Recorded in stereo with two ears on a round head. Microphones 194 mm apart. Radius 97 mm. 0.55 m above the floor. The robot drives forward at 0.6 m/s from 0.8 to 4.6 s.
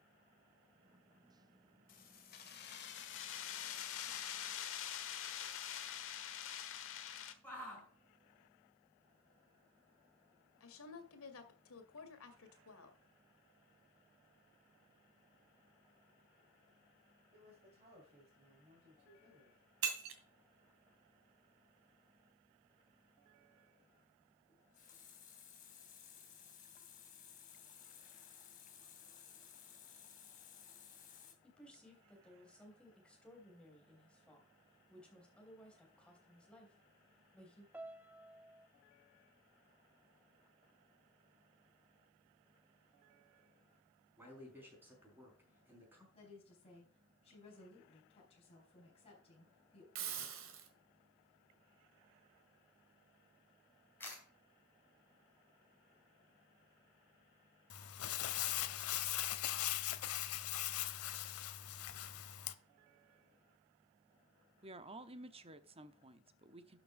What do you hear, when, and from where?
1.9 s keys jangling: 40° left (ahead or behind), 1.8 m; by 7.3 s 65° left (ahead or behind), 1.3 m
7.4 s a shout: 5° left (ahead or behind), 6.5 m
10.6 s a woman speaking: 70° left (ahead or behind), 2 m
17.3 s a man speaking: 35° right (ahead or behind), 3 m
19.8 s breaking glass: 70° right (ahead or behind), 2 m
24.5 s a running tap: 35° left (ahead or behind), 2.5 m
31.4 s a woman speaking: 5° left (ahead or behind), 3 m
37.7 s a piano: 10° right (ahead or behind), 0.7 m
44.2 s a man speaking: 10° right (ahead or behind), 4.5 m
46.1 s a woman speaking: 30° left (ahead or behind), 4.5 m
50.0 s a hiss: 65° right (ahead or behind), 1.9 m
54.0 s a camera shutter: 10° left (ahead or behind), 4 m
57.7 s crumpling: 75° left (ahead or behind), 0.8 m
64.6 s a woman speaking: 25° right (ahead or behind), 0.8 m